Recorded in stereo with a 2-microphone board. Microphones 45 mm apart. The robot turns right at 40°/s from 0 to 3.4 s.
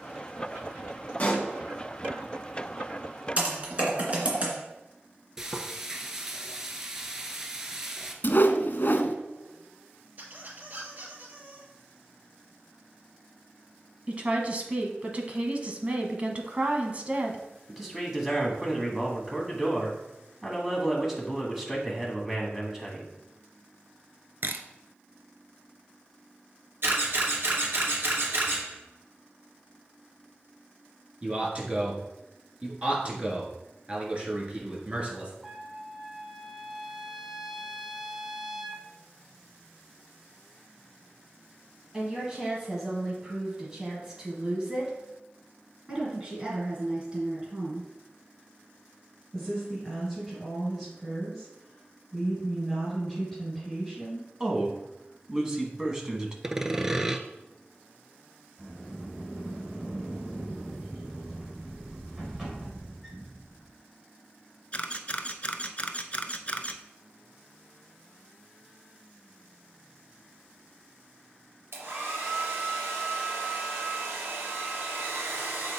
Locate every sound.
1.2 s a pop: 35° left (ahead or behind), 1.7 m; by 1.5 s 30° left (ahead or behind), 1.7 m
3.4 s typing on a keyboard: 35° right (ahead or behind), 2 m; by 4.5 s 30° right (ahead or behind), 2 m
5.4 s frying: 10° right (ahead or behind), 1.1 m
8.2 s a whoosh: 55° left (ahead or behind), 0.5 m
10.2 s a squeak: 45° right (ahead or behind), 2.5 m
14.1 s a woman speaking: 30° right (ahead or behind), 1.1 m
17.7 s a man speaking: 5° right (ahead or behind), 1.7 m
24.4 s a camera shutter: 60° right (ahead or behind), 0.6 m
26.8 s a camera shutter: 60° right (ahead or behind), 2.5 m
31.2 s a man speaking: 30° right (ahead or behind), 2.5 m
35.4 s a trumpet: 5° right (ahead or behind), 0.7 m
41.9 s a woman speaking: 20° right (ahead or behind), 1.5 m
45.9 s a woman speaking: 20° right (ahead or behind), 2.5 m
49.3 s a woman speaking: 10° right (ahead or behind), 3.5 m
54.4 s a man speaking: 15° right (ahead or behind), 1.4 m
56.4 s sawing: 10° right (ahead or behind), 0.5 m
58.6 s a sliding door: 15° right (ahead or behind), 3.5 m
64.7 s a camera shutter: 35° left (ahead or behind), 0.5 m
71.7 s a hair dryer: 70° right (ahead or behind), 2.5 m